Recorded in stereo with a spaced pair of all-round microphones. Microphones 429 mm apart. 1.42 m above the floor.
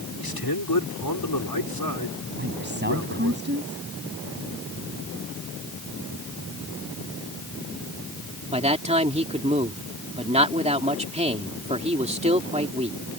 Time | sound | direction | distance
0.2 | a man speaking | 55° left (ahead or behind) | ?
2.4 | a woman speaking | 25° right (ahead or behind) | ?
8.5 | a man speaking | 15° right (ahead or behind) | ?